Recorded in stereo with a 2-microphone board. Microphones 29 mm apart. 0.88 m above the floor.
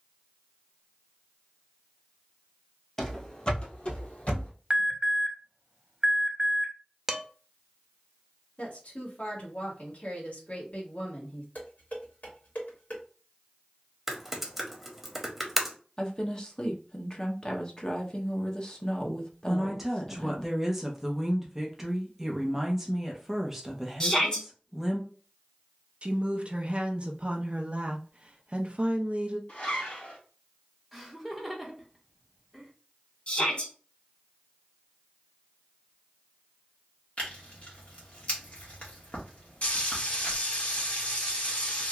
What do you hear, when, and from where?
3.0 s running footsteps: 10° left (ahead or behind), 0.9 m; by 4.5 s 50° left (ahead or behind), 1.7 m
4.7 s an alarm: 30° right (ahead or behind), 0.7 m
7.1 s dishes clattering: 10° right (ahead or behind), 0.6 m
8.6 s a woman speaking: 60° left (ahead or behind), 1.5 m
11.6 s dishes clattering: 70° left (ahead or behind), 1.5 m
14.1 s typing on a keyboard: 5° right (ahead or behind), 0.7 m
16.0 s a woman speaking: 30° left (ahead or behind), 0.7 m
19.5 s a woman speaking: 5° right (ahead or behind), 0.8 m
24.0 s a shout: 30° left (ahead or behind), 1.2 m
26.0 s a woman speaking: 35° right (ahead or behind), 0.6 m
29.5 s a zipper: 50° left (ahead or behind), 1.7 m
30.9 s laughter: 5° left (ahead or behind), 1.2 m
33.3 s a shout: 45° left (ahead or behind), 1.6 m
37.2 s tearing paper: 55° left (ahead or behind), 1.4 m
39.6 s frying: 60° left (ahead or behind), 1.5 m